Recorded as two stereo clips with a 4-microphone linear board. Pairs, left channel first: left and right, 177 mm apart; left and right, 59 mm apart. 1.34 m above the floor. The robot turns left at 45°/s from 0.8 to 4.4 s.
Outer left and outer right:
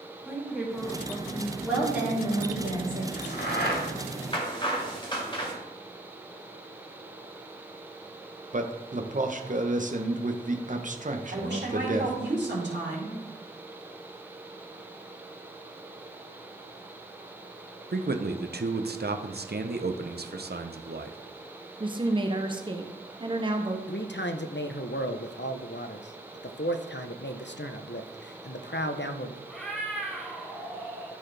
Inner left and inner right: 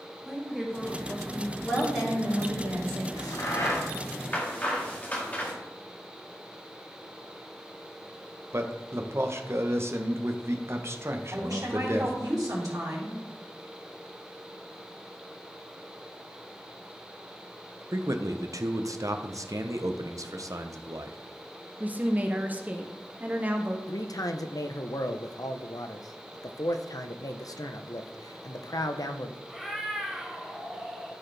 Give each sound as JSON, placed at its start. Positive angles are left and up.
{"t": 0.2, "sound": "a woman speaking", "azimuth_deg": -175, "distance_m": 2.0}
{"t": 1.6, "sound": "a woman speaking", "azimuth_deg": 0, "distance_m": 3.0}
{"t": 3.2, "sound": "a crack", "side_deg": 75, "distance_m": 1.8}
{"t": 8.5, "sound": "a man speaking", "side_deg": -45, "distance_m": 0.9}
{"t": 11.3, "sound": "a woman speaking", "side_deg": -90, "distance_m": 3.5}
{"t": 17.9, "sound": "a man speaking", "side_deg": -65, "distance_m": 0.7}
{"t": 21.8, "sound": "a woman speaking", "side_deg": -25, "distance_m": 0.8}
{"t": 23.9, "sound": "a man speaking", "side_deg": 85, "distance_m": 0.7}
{"t": 29.5, "sound": "a cat meowing", "side_deg": 5, "distance_m": 1.4}